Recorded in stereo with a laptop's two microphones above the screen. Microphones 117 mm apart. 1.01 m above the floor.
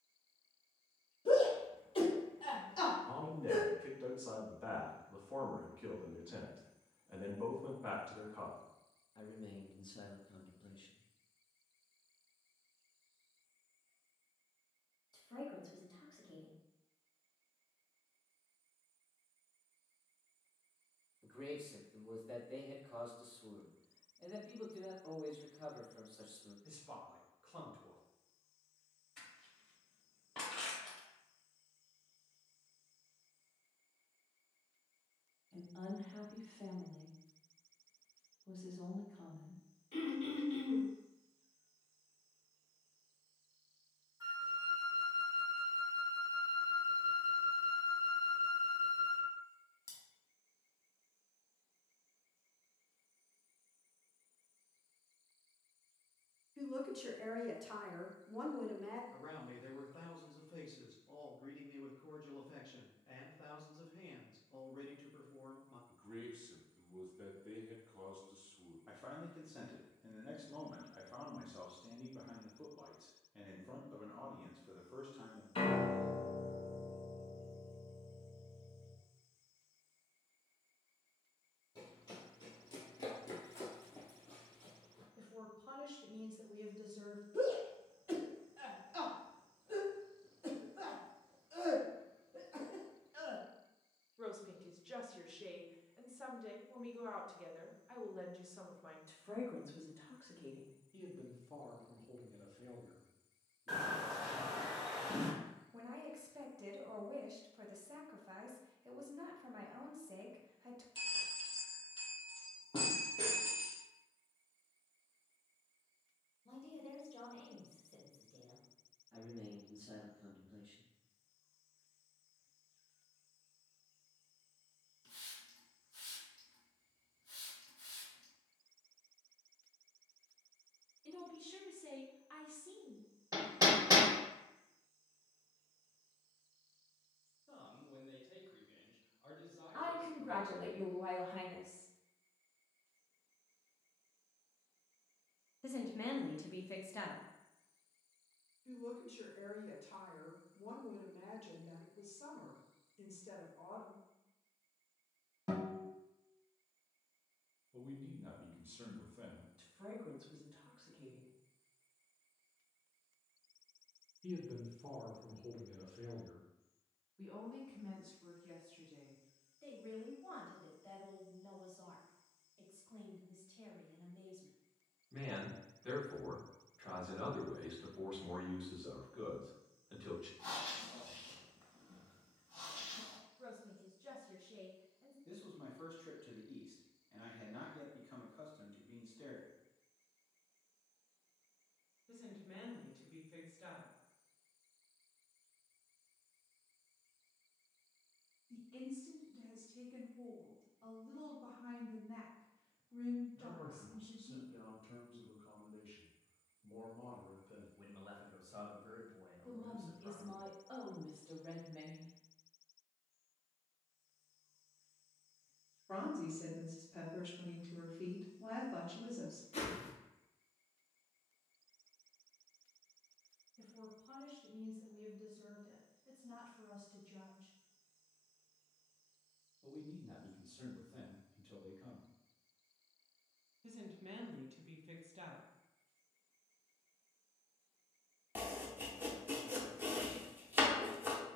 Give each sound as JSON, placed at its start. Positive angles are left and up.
{"t": 1.2, "sound": "a shout", "side_deg": 45, "distance_m": 1.5}
{"t": 3.1, "sound": "a man speaking", "side_deg": -15, "distance_m": 1.6}
{"t": 9.2, "sound": "a man speaking", "side_deg": 45, "distance_m": 0.5}
{"t": 15.1, "sound": "a woman speaking", "side_deg": 35, "distance_m": 1.1}
{"t": 21.2, "sound": "a man speaking", "side_deg": -5, "distance_m": 1.9}
{"t": 26.6, "sound": "a man speaking", "side_deg": -10, "distance_m": 1.5}
{"t": 29.2, "sound": "crushing", "side_deg": 5, "distance_m": 2.0}
{"t": 35.5, "sound": "a woman speaking", "side_deg": 10, "distance_m": 1.3}
{"t": 39.9, "sound": "throat clearing", "side_deg": 65, "distance_m": 1.1}
{"t": 44.2, "sound": "a flute", "side_deg": -30, "distance_m": 1.0}
{"t": 49.9, "sound": "cutlery clinking", "side_deg": 25, "distance_m": 0.6}
{"t": 56.6, "sound": "a woman speaking", "side_deg": 0, "distance_m": 0.7}
{"t": 59.1, "sound": "a man speaking", "side_deg": 35, "distance_m": 0.8}
{"t": 65.9, "sound": "a man speaking", "side_deg": -10, "distance_m": 1.6}
{"t": 68.9, "sound": "a man speaking", "side_deg": -5, "distance_m": 0.6}
{"t": 75.5, "sound": "a piano", "side_deg": 55, "distance_m": 0.6}
{"t": 81.8, "sound": "running footsteps", "side_deg": 35, "distance_m": 1.7}
{"t": 85.2, "sound": "a woman speaking", "side_deg": -35, "distance_m": 0.6}
{"t": 87.3, "sound": "a shout", "side_deg": -20, "distance_m": 1.2}
{"t": 94.2, "sound": "a woman speaking", "side_deg": -5, "distance_m": 0.9}
{"t": 99.1, "sound": "a woman speaking", "side_deg": 20, "distance_m": 1.0}
{"t": 100.9, "sound": "a man speaking", "side_deg": 30, "distance_m": 1.2}
{"t": 103.7, "sound": "a bird", "side_deg": -5, "distance_m": 1.2}
{"t": 105.7, "sound": "a woman speaking", "side_deg": -30, "distance_m": 0.9}
{"t": 111.0, "sound": "a bell", "side_deg": 45, "distance_m": 0.9}
{"t": 116.5, "sound": "a woman speaking", "side_deg": 60, "distance_m": 1.1}
{"t": 119.1, "sound": "a man speaking", "side_deg": -15, "distance_m": 1.3}
{"t": 125.0, "sound": "a hiss", "side_deg": 30, "distance_m": 1.5}
{"t": 131.1, "sound": "a woman speaking", "side_deg": 15, "distance_m": 1.7}
{"t": 133.3, "sound": "hammering", "side_deg": -30, "distance_m": 0.8}
{"t": 137.5, "sound": "a man speaking", "side_deg": 40, "distance_m": 1.4}
{"t": 139.7, "sound": "a woman speaking", "side_deg": -15, "distance_m": 1.5}
{"t": 145.6, "sound": "a woman speaking", "side_deg": 25, "distance_m": 0.6}
{"t": 148.7, "sound": "a woman speaking", "side_deg": 70, "distance_m": 1.0}
{"t": 155.5, "sound": "a guitar", "side_deg": -30, "distance_m": 0.9}
{"t": 157.7, "sound": "a man speaking", "side_deg": -20, "distance_m": 0.7}
{"t": 159.6, "sound": "a woman speaking", "side_deg": -10, "distance_m": 1.9}
{"t": 164.2, "sound": "a man speaking", "side_deg": -10, "distance_m": 0.6}
{"t": 167.2, "sound": "a woman speaking", "side_deg": 10, "distance_m": 1.5}
{"t": 169.6, "sound": "a woman speaking", "side_deg": 25, "distance_m": 1.7}
{"t": 175.1, "sound": "a man speaking", "side_deg": -5, "distance_m": 1.2}
{"t": 180.4, "sound": "breathing", "side_deg": 15, "distance_m": 1.4}
{"t": 183.4, "sound": "a woman speaking", "side_deg": -30, "distance_m": 1.1}
{"t": 185.2, "sound": "a man speaking", "side_deg": 25, "distance_m": 2.0}
{"t": 192.1, "sound": "a woman speaking", "side_deg": 0, "distance_m": 1.5}
{"t": 198.5, "sound": "a woman speaking", "side_deg": 40, "distance_m": 1.2}
{"t": 203.3, "sound": "a man speaking", "side_deg": 50, "distance_m": 1.2}
{"t": 207.8, "sound": "a man speaking", "side_deg": -30, "distance_m": 0.8}
{"t": 209.4, "sound": "a woman speaking", "side_deg": -5, "distance_m": 1.7}
{"t": 215.9, "sound": "a woman speaking", "side_deg": 15, "distance_m": 1.4}
{"t": 219.5, "sound": "a whoosh", "side_deg": 65, "distance_m": 0.7}
{"t": 223.6, "sound": "a woman speaking", "side_deg": -10, "distance_m": 1.5}
{"t": 229.6, "sound": "a man speaking", "side_deg": 5, "distance_m": 1.5}
{"t": 233.6, "sound": "a woman speaking", "side_deg": -70, "distance_m": 0.6}
{"t": 238.3, "sound": "chopping", "side_deg": -20, "distance_m": 0.6}